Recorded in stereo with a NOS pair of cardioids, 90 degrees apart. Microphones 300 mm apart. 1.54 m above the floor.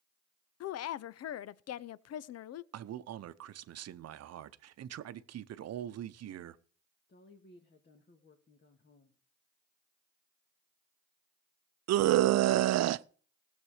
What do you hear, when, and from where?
0.6 s a woman speaking: 60° left, 0.6 m
2.7 s a man speaking: 60° right, 0.8 m
7.1 s a woman speaking: 35° left, 1.6 m
11.9 s a scream: 65° right, 0.6 m